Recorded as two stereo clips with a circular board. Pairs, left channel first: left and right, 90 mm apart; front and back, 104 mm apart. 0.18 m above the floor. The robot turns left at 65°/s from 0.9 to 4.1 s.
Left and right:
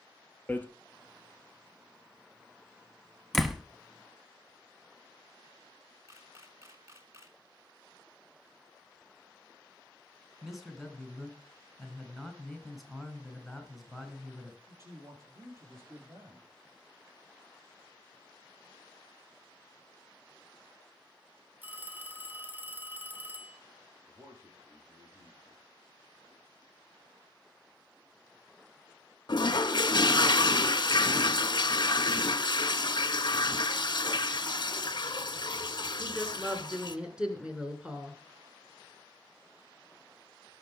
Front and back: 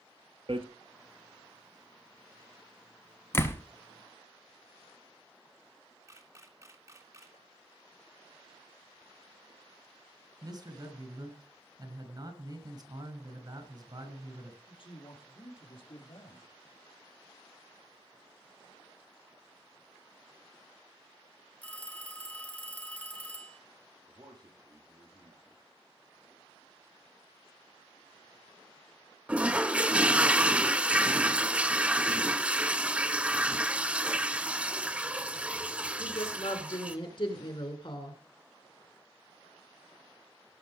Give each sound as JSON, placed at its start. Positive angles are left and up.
{"t": 0.5, "sound": "hammering", "azimuth_deg": 155, "distance_m": 1.3}
{"t": 3.3, "sound": "a door slam", "azimuth_deg": 5, "distance_m": 0.7}
{"t": 6.1, "sound": "a camera shutter", "azimuth_deg": -135, "distance_m": 1.5}
{"t": 10.4, "sound": "a man speaking", "azimuth_deg": 180, "distance_m": 2.0}
{"t": 14.7, "sound": "a man speaking", "azimuth_deg": -30, "distance_m": 4.5}
{"t": 21.6, "sound": "a phone ringing", "azimuth_deg": -55, "distance_m": 1.0}
{"t": 24.1, "sound": "a man speaking", "azimuth_deg": -135, "distance_m": 5.5}
{"t": 29.3, "sound": "a toilet flushing", "azimuth_deg": 105, "distance_m": 0.5}
{"t": 36.0, "sound": "a woman speaking", "azimuth_deg": -10, "distance_m": 2.5}